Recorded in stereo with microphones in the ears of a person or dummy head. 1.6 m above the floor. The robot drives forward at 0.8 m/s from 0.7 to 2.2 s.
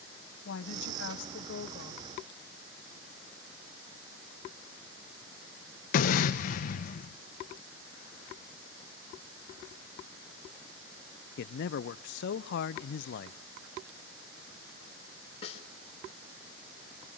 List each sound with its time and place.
0.5 s a woman speaking: 70° left (ahead or behind), 1.3 m; by 2.0 s 65° left (ahead or behind), 1.4 m
5.9 s an explosion: 55° left (ahead or behind), 0.9 m
11.4 s a man speaking: 70° left (ahead or behind), 0.6 m
15.4 s a snare drum: 30° left (ahead or behind), 4 m